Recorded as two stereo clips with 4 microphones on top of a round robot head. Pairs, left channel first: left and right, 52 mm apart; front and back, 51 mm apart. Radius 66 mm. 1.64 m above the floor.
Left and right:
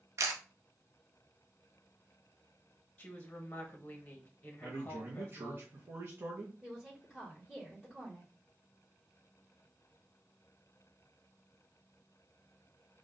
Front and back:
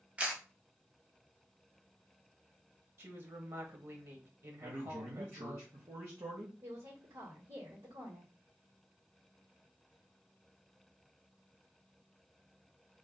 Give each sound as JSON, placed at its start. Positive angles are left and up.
{"t": 0.2, "sound": "a camera shutter", "azimuth_deg": -110, "distance_m": 0.8}
{"t": 3.0, "sound": "a woman speaking", "azimuth_deg": 150, "distance_m": 1.0}
{"t": 4.6, "sound": "a man speaking", "azimuth_deg": -140, "distance_m": 1.1}
{"t": 6.6, "sound": "a woman speaking", "azimuth_deg": -165, "distance_m": 2.0}